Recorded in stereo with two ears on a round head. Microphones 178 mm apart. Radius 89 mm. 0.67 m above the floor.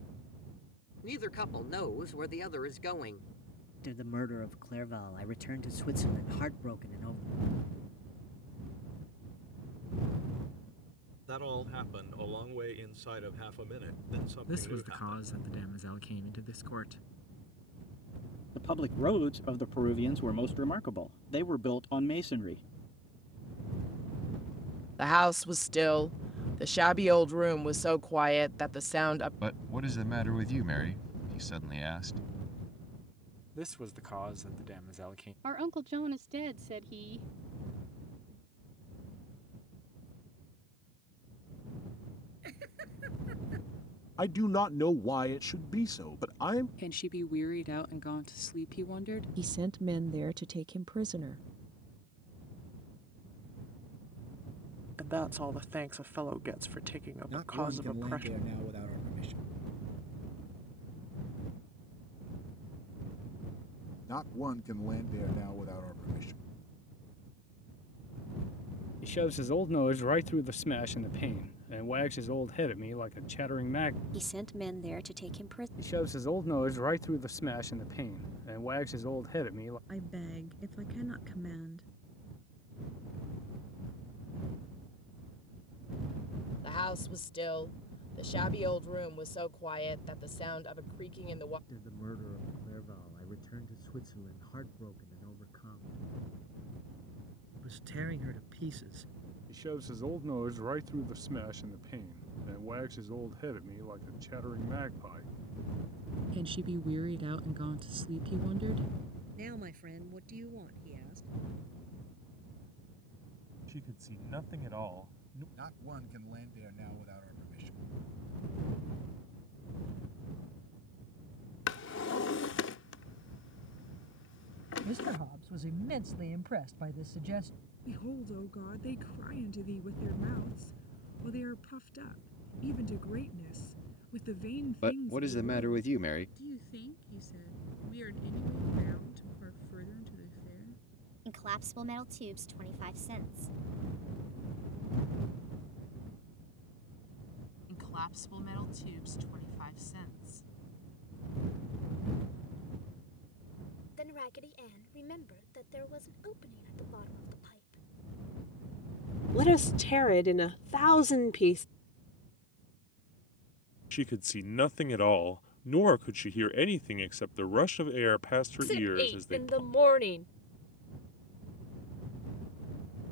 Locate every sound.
1.0 s a woman speaking: 50° left (ahead or behind)
3.8 s a man speaking: 45° left (ahead or behind)
11.3 s a man speaking: 70° right (ahead or behind)
14.5 s a man speaking: 80° left
18.6 s a man speaking: 30° left (ahead or behind)
25.0 s a woman speaking: centre (ahead or behind)
29.4 s a man speaking: centre (ahead or behind)
33.5 s a man speaking: 5° right (ahead or behind)
35.4 s a woman speaking: 35° right (ahead or behind)
42.4 s a giggle: 55° right (ahead or behind)
44.2 s a man speaking: 20° left (ahead or behind)
46.8 s a woman speaking: 45° left (ahead or behind)
49.4 s a woman speaking: 20° right (ahead or behind)
55.0 s a woman speaking: 10° right (ahead or behind)
57.3 s a man speaking: 35° right (ahead or behind)
64.0 s a man speaking: 15° left (ahead or behind)
69.0 s a man speaking: 35° left (ahead or behind)
74.1 s a woman speaking: centre (ahead or behind)
75.8 s a man speaking: 15° left (ahead or behind)
79.9 s a woman speaking: centre (ahead or behind)
86.6 s a woman speaking: 30° left (ahead or behind)
91.7 s a man speaking: 20° left (ahead or behind)
97.6 s a man speaking: 65° right (ahead or behind)
99.5 s a man speaking: 20° right (ahead or behind)
106.3 s a woman speaking: 30° right (ahead or behind)
109.4 s a woman speaking: 45° right (ahead or behind)
113.7 s a man speaking: 15° right (ahead or behind)
115.5 s a man speaking: 55° right (ahead or behind)
121.7 s a drawer: 65° left (ahead or behind)
124.8 s a woman speaking: 50° right (ahead or behind)
127.9 s a woman speaking: 45° left (ahead or behind)
134.8 s a man speaking: 40° left (ahead or behind)
136.4 s a woman speaking: 55° left (ahead or behind)
141.2 s a woman speaking: 35° right (ahead or behind)
147.7 s a woman speaking: 80° left
154.0 s a woman speaking: 50° left (ahead or behind)
159.3 s a woman speaking: 40° left (ahead or behind)
163.9 s a man speaking: 40° left (ahead or behind)
168.6 s a woman speaking: 45° left (ahead or behind)